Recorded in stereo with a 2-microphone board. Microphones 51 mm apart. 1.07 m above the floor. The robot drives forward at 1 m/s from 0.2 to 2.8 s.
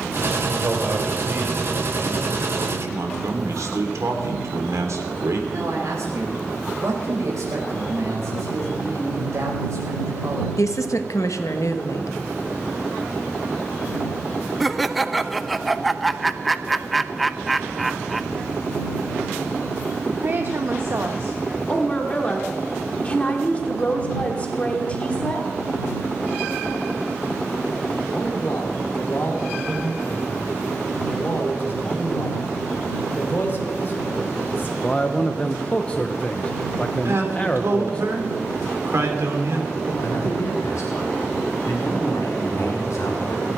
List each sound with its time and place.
0.5 s a man speaking: 40° right (ahead or behind), 4.5 m; by 5.4 s 70° right (ahead or behind), 3 m
5.5 s a man speaking: 75° right (ahead or behind), 5.5 m
10.6 s a woman speaking: 75° left (ahead or behind), 1.1 m
14.6 s laughter: centre (ahead or behind), 0.7 m
20.1 s a woman speaking: 45° right (ahead or behind), 0.9 m
21.7 s a woman speaking: 25° left (ahead or behind), 2.5 m
28.1 s a man speaking: 45° left (ahead or behind), 3 m
34.8 s a man speaking: 25° left (ahead or behind), 0.8 m
37.0 s a man speaking: 55° right (ahead or behind), 3 m
40.0 s a man speaking: 75° left (ahead or behind), 3.5 m